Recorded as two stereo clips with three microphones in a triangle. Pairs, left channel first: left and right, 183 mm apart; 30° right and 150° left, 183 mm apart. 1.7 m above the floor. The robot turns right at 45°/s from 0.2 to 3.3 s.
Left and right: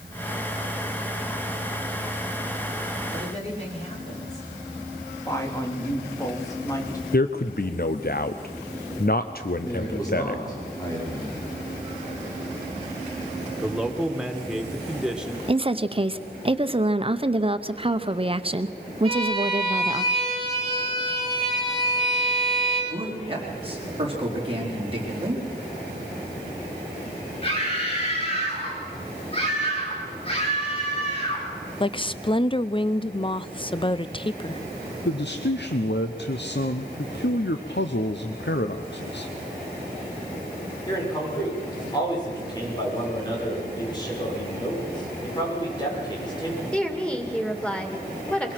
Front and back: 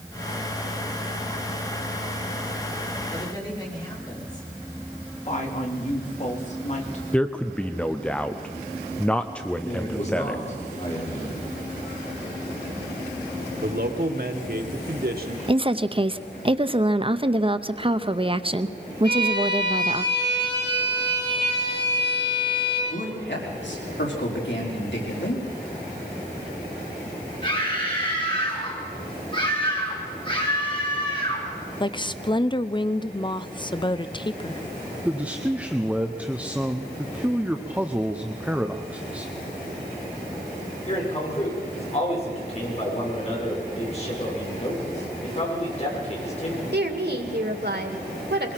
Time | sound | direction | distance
3.1 | a woman speaking | 30° left | 6 m
5.2 | a woman speaking | 15° left | 3 m
7.1 | a man speaking | 55° left | 0.6 m
9.6 | a man speaking | 20° left | 5 m
13.6 | a man speaking | 175° right | 1.7 m
15.5 | a woman speaking | 150° right | 0.9 m
19.0 | a violin | 35° right | 8 m
22.9 | a man speaking | 30° right | 4.5 m
27.4 | a scream | 30° left | 5.5 m
31.8 | a woman speaking | 30° left | 0.5 m
35.0 | a man speaking | 70° left | 0.8 m
40.9 | a man speaking | 25° left | 6.5 m
46.7 | a woman speaking | 175° left | 2 m